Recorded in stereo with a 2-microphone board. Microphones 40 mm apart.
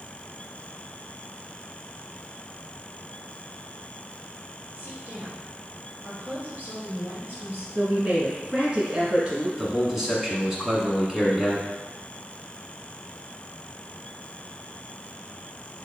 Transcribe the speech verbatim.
Though he made a frantic effort to... The whole deception was cleverly carried out.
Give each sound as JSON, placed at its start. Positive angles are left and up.
{"t": 4.8, "sound": "a woman speaking", "side_deg": -40, "distance_m": 2.0}
{"t": 7.8, "sound": "a woman speaking", "side_deg": -25, "distance_m": 1.3}
{"t": 9.6, "sound": "a man speaking", "side_deg": -10, "distance_m": 1.1}